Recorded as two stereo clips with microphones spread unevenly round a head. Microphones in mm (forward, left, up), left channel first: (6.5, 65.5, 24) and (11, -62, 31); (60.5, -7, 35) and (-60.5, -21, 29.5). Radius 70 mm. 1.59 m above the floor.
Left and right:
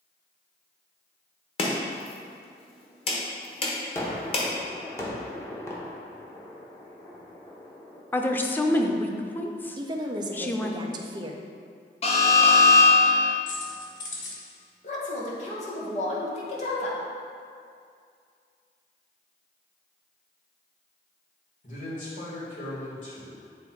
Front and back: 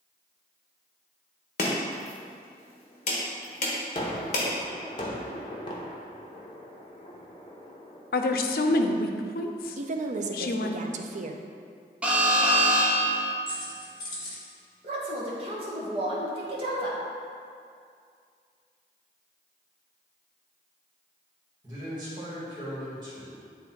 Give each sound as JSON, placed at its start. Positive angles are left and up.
{"t": 1.6, "sound": "chopping", "azimuth_deg": 45, "distance_m": 1.2}
{"t": 4.0, "sound": "a gunshot", "azimuth_deg": 30, "distance_m": 0.8}
{"t": 8.1, "sound": "a woman speaking", "azimuth_deg": 15, "distance_m": 0.6}
{"t": 9.8, "sound": "a woman speaking", "azimuth_deg": -150, "distance_m": 0.6}
{"t": 12.0, "sound": "an alarm", "azimuth_deg": 110, "distance_m": 1.0}
{"t": 13.5, "sound": "keys jangling", "azimuth_deg": 65, "distance_m": 1.3}
{"t": 14.8, "sound": "a woman speaking", "azimuth_deg": 135, "distance_m": 1.5}
{"t": 21.6, "sound": "a man speaking", "azimuth_deg": 125, "distance_m": 2.5}